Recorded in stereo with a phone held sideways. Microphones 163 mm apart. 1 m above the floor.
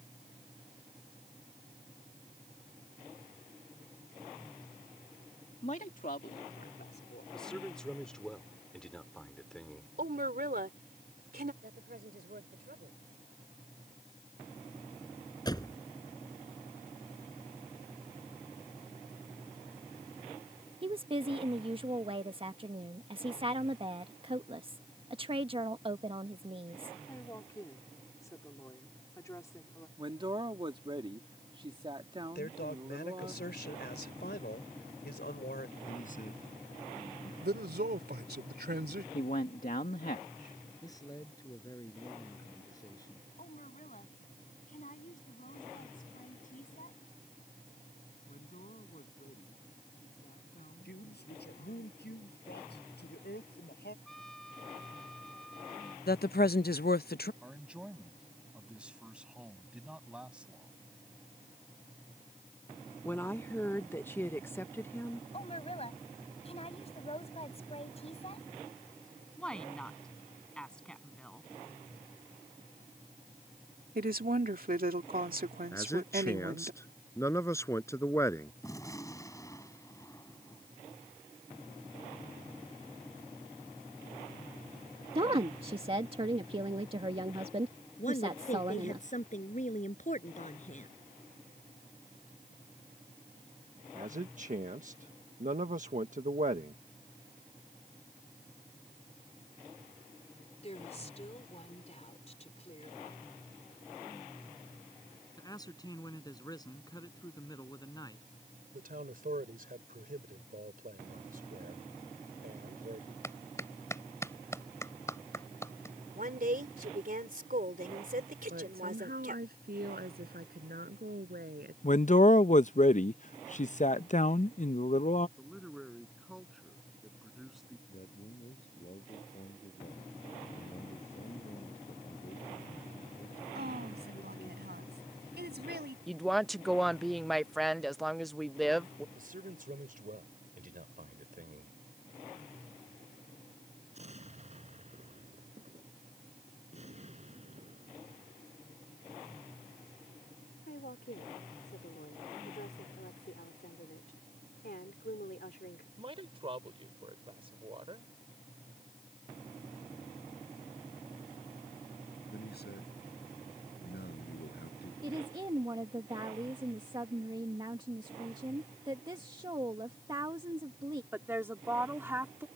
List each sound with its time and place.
5.6 s a man speaking: 45° left (ahead or behind); by 7.2 s 75° left (ahead or behind)
7.3 s a man speaking: 5° left (ahead or behind)
10.0 s a woman speaking: 65° right (ahead or behind)
11.6 s a woman speaking: 70° right (ahead or behind)
15.4 s a door slam: 25° left (ahead or behind)
20.8 s a woman speaking: 35° right (ahead or behind)
27.1 s a woman speaking: 20° left (ahead or behind)
30.0 s a man speaking: 30° right (ahead or behind)
32.4 s a man speaking: 85° left
35.9 s a man speaking: 55° left (ahead or behind)
37.4 s a man speaking: 80° right
39.1 s a man speaking: 55° left (ahead or behind)
40.8 s a man speaking: 20° left (ahead or behind)
43.4 s a woman speaking: 50° left (ahead or behind)
48.3 s a man speaking: 50° left (ahead or behind)
50.9 s a man speaking: 90° left
54.0 s a trumpet: centre (ahead or behind)
56.1 s a woman speaking: 70° left (ahead or behind)
57.4 s a man speaking: 5° right (ahead or behind)
63.0 s a woman speaking: 15° left (ahead or behind)
65.3 s a woman speaking: 40° left (ahead or behind)
69.4 s a woman speaking: 5° left (ahead or behind)
74.0 s a woman speaking: 60° right (ahead or behind)
75.7 s a man speaking: 15° left (ahead or behind)
78.6 s a gunshot: 20° left (ahead or behind)
85.2 s a woman speaking: 35° right (ahead or behind)
88.0 s a woman speaking: 50° left (ahead or behind)
94.0 s a man speaking: 50° right (ahead or behind)
100.6 s a woman speaking: 40° left (ahead or behind)
105.4 s a man speaking: 25° left (ahead or behind)
108.7 s a man speaking: 60° right (ahead or behind)
113.2 s a clap: 15° left (ahead or behind)
116.2 s a woman speaking: 60° right (ahead or behind)
118.5 s a woman speaking: 70° right (ahead or behind)
121.8 s a man speaking: 50° left (ahead or behind)
125.4 s a man speaking: centre (ahead or behind)
127.9 s a man speaking: 45° left (ahead or behind)
133.6 s a woman speaking: 85° right
136.1 s a woman speaking: centre (ahead or behind)
139.2 s a man speaking: 55° right (ahead or behind)
143.9 s an explosion: 45° right (ahead or behind)
150.7 s a woman speaking: 85° left
156.0 s a man speaking: 35° right (ahead or behind)
162.3 s a man speaking: 90° left
165.0 s a woman speaking: 25° right (ahead or behind)
171.1 s a woman speaking: 15° right (ahead or behind)